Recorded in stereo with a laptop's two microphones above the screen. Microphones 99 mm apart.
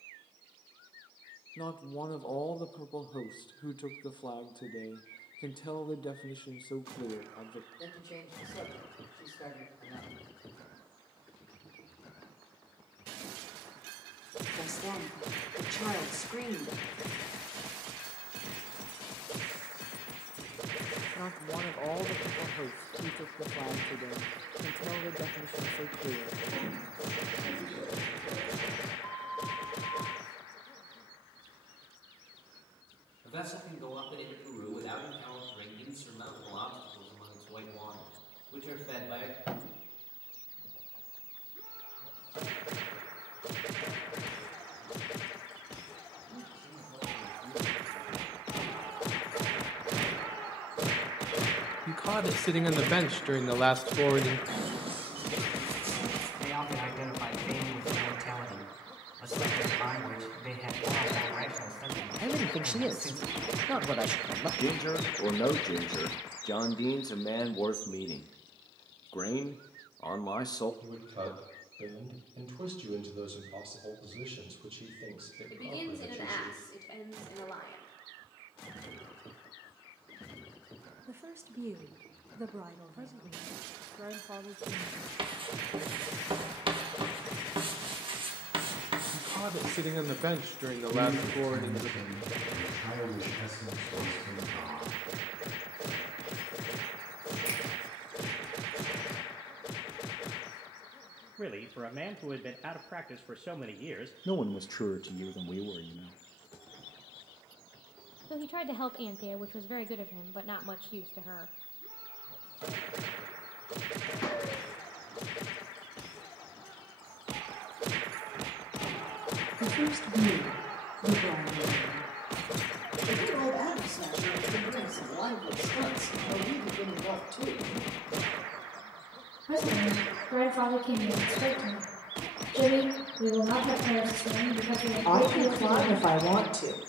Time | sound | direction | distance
1.6 | a man speaking | 50° left (ahead or behind) | 1.0 m
7.8 | a man speaking | 45° left (ahead or behind) | 2.5 m
14.6 | a woman speaking | 5° left (ahead or behind) | 2.5 m
21.1 | a man speaking | 20° left (ahead or behind) | 0.6 m
26.5 | a squeak | 40° left (ahead or behind) | 6.5 m
29.0 | a flute | 30° left (ahead or behind) | 2.5 m
33.2 | a man speaking | 70° left (ahead or behind) | 6.5 m
39.5 | a thud | 10° left (ahead or behind) | 1.1 m
46.3 | a man speaking | 50° right (ahead or behind) | 3.5 m
51.9 | a man speaking | 5° left (ahead or behind) | 0.8 m
54.5 | running footsteps | 65° right (ahead or behind) | 1.8 m
56.4 | a man speaking | centre (ahead or behind) | 6.5 m
62.2 | a man speaking | 10° right (ahead or behind) | 0.8 m
64.6 | a man speaking | 40° left (ahead or behind) | 0.7 m
70.8 | a man speaking | 75° right (ahead or behind) | 4 m
75.5 | a woman speaking | 40° left (ahead or behind) | 1.9 m
81.1 | a woman speaking | 25° right (ahead or behind) | 0.7 m
82.9 | a woman speaking | 30° right (ahead or behind) | 0.6 m
85.2 | writing | 55° right (ahead or behind) | 1.4 m
89.1 | a man speaking | 35° right (ahead or behind) | 1.1 m
90.9 | a man speaking | 35° right (ahead or behind) | 8.5 m
97.5 | a finger snap | 85° right | 3.5 m
101.4 | a man speaking | 10° right (ahead or behind) | 0.7 m
104.2 | a man speaking | 40° left (ahead or behind) | 0.7 m
108.3 | a woman speaking | 55° left (ahead or behind) | 0.6 m
114.2 | a gunshot | 35° left (ahead or behind) | 1.5 m
119.6 | a woman speaking | 45° right (ahead or behind) | 2 m
123.1 | a woman speaking | 70° left (ahead or behind) | 2.5 m
129.5 | a woman speaking | 45° right (ahead or behind) | 9 m
135.1 | a woman speaking | 70° left (ahead or behind) | 2 m